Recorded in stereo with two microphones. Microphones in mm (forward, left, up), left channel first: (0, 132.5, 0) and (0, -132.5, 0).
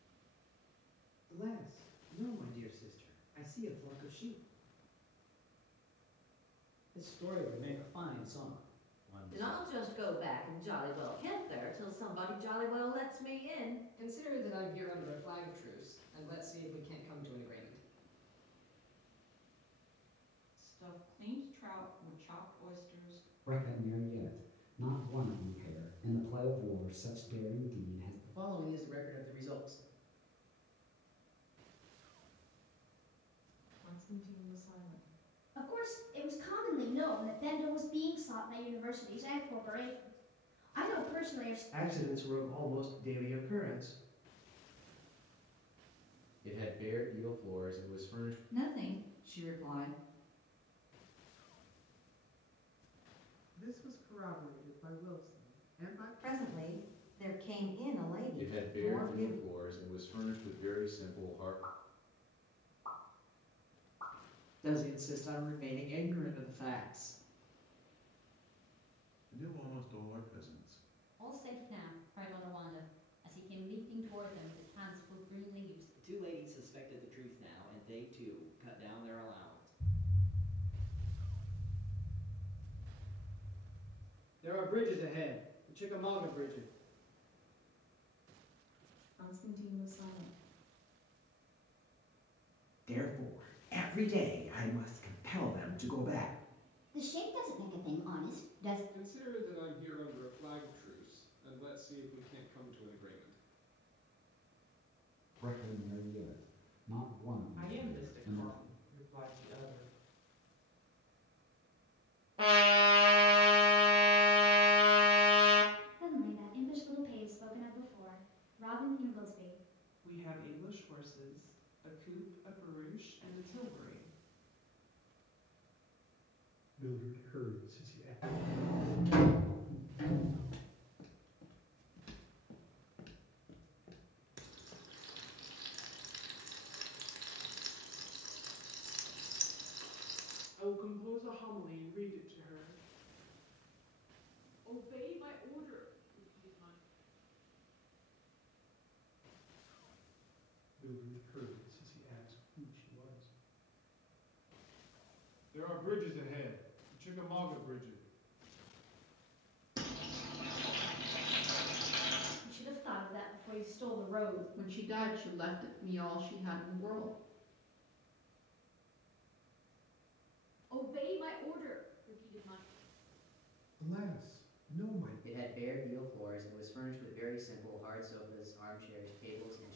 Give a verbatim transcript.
Alas, no, my dear sister. I see a flock of sheep. This story would make a fine song. One then I'll just go back and jolly well camp there till somebody jolly well lets me in. Consider that I'm here under a flag of truce, and let's see if we can't come to an agreement. Stuff cleaned trout with chopped oysters. Reckon there yet, not one of you pair. In the play of war, such daring deed has... The following is the record of the results. Constantine was silent. Of course, it was commonly known that Benda was being sought by universities and corporations. I know personally... Accidents were of almost daily occurrence. It had bare deal floors and was furnished... Nothing, she replied. This was corroborated by Wilson and by... Presently, there came in a lady. It had bare deal floors and was furnished with very simple harp... Does he insist on remaining ignorant of the facts? They knew almost all our peasants. All safe now, cried Onawandah, as he came leaping toward them with his hands full of green leaves. The two ladies suspected the truth now, and they too cut down their allowance. There are bridges ahead. The Chickamauga bridges. Constantine was silent. Therefore, every day I must compel them to go back. The shape doesn't make a thing honest, does it? Consider that I'm here under a flag of truce, and let's see if we can't come to an agreement. Reckon there yet, not one. I am Mister Carton, replied the other. Suddenly that impish little page spoken of before, Robin Inglesby. We have English horses, a coupe, a barouche, and a tilbury. Mildred heard Sissy act. I will compose a homily and read it to her. Obey my order, repeated my... Mildred heard Sissy ask who she was. There are bridges ahead. The Chickamauga bridges. You should have thought of that before you stole the road. When she died, she left me all she had in the world. Obey my order, repeated my... Alas, no, my... It had bare deal floors and was furnished with very simple hard sofas, armchairs, tables, and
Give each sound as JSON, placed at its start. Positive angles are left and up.
{"t": 1.3, "sound": "a man speaking", "side_deg": 25, "distance_m": 1.7}
{"t": 7.0, "sound": "a man speaking", "side_deg": -15, "distance_m": 1.3}
{"t": 9.3, "sound": "a woman speaking", "side_deg": -30, "distance_m": 1.5}
{"t": 14.0, "sound": "a man speaking", "side_deg": 10, "distance_m": 1.5}
{"t": 20.6, "sound": "a woman speaking", "side_deg": 25, "distance_m": 1.6}
{"t": 23.5, "sound": "a man speaking", "side_deg": 30, "distance_m": 1.7}
{"t": 28.2, "sound": "a man speaking", "side_deg": -15, "distance_m": 1.2}
{"t": 33.8, "sound": "a woman speaking", "side_deg": 30, "distance_m": 1.8}
{"t": 35.5, "sound": "a woman speaking", "side_deg": 25, "distance_m": 1.7}
{"t": 41.7, "sound": "a man speaking", "side_deg": 10, "distance_m": 1.9}
{"t": 46.4, "sound": "a man speaking", "side_deg": -15, "distance_m": 1.3}
{"t": 48.5, "sound": "a woman speaking", "side_deg": 10, "distance_m": 1.1}
{"t": 53.6, "sound": "a woman speaking", "side_deg": 10, "distance_m": 1.4}
{"t": 56.2, "sound": "a woman speaking", "side_deg": 5, "distance_m": 1.1}
{"t": 58.4, "sound": "a man speaking", "side_deg": 20, "distance_m": 1.2}
{"t": 61.6, "sound": "a pop", "side_deg": -60, "distance_m": 2.0}
{"t": 64.6, "sound": "a woman speaking", "side_deg": 5, "distance_m": 1.3}
{"t": 69.3, "sound": "a man speaking", "side_deg": 40, "distance_m": 1.3}
{"t": 71.2, "sound": "a woman speaking", "side_deg": -20, "distance_m": 1.3}
{"t": 76.0, "sound": "a man speaking", "side_deg": -25, "distance_m": 1.2}
{"t": 79.8, "sound": "an explosion", "side_deg": 40, "distance_m": 1.7}
{"t": 84.4, "sound": "a man speaking", "side_deg": 25, "distance_m": 1.2}
{"t": 89.2, "sound": "a woman speaking", "side_deg": 45, "distance_m": 1.7}
{"t": 92.9, "sound": "a woman speaking", "side_deg": 10, "distance_m": 1.2}
{"t": 96.9, "sound": "a woman speaking", "side_deg": -15, "distance_m": 1.2}
{"t": 98.9, "sound": "a man speaking", "side_deg": -20, "distance_m": 1.7}
{"t": 105.4, "sound": "a man speaking", "side_deg": 0, "distance_m": 1.5}
{"t": 107.6, "sound": "a woman speaking", "side_deg": -25, "distance_m": 1.1}
{"t": 112.4, "sound": "a trumpet", "side_deg": -20, "distance_m": 1.0}
{"t": 116.0, "sound": "a woman speaking", "side_deg": -20, "distance_m": 1.7}
{"t": 120.0, "sound": "a woman speaking", "side_deg": 20, "distance_m": 1.3}
{"t": 126.8, "sound": "a man speaking", "side_deg": 40, "distance_m": 2.0}
{"t": 128.2, "sound": "a sliding door", "side_deg": 65, "distance_m": 2.0}
{"t": 130.5, "sound": "footsteps", "side_deg": 60, "distance_m": 1.7}
{"t": 134.4, "sound": "frying", "side_deg": -70, "distance_m": 0.5}
{"t": 140.6, "sound": "a woman speaking", "side_deg": -30, "distance_m": 1.4}
{"t": 144.7, "sound": "a woman speaking", "side_deg": -20, "distance_m": 1.7}
{"t": 150.8, "sound": "a man speaking", "side_deg": 20, "distance_m": 1.3}
{"t": 155.5, "sound": "a man speaking", "side_deg": 30, "distance_m": 1.2}
{"t": 159.8, "sound": "frying", "side_deg": -15, "distance_m": 1.2}
{"t": 162.4, "sound": "a woman speaking", "side_deg": -25, "distance_m": 1.3}
{"t": 164.6, "sound": "a woman speaking", "side_deg": -50, "distance_m": 2.0}
{"t": 170.7, "sound": "a woman speaking", "side_deg": 15, "distance_m": 1.7}
{"t": 173.8, "sound": "a man speaking", "side_deg": 50, "distance_m": 1.6}
{"t": 175.2, "sound": "a man speaking", "side_deg": 10, "distance_m": 1.2}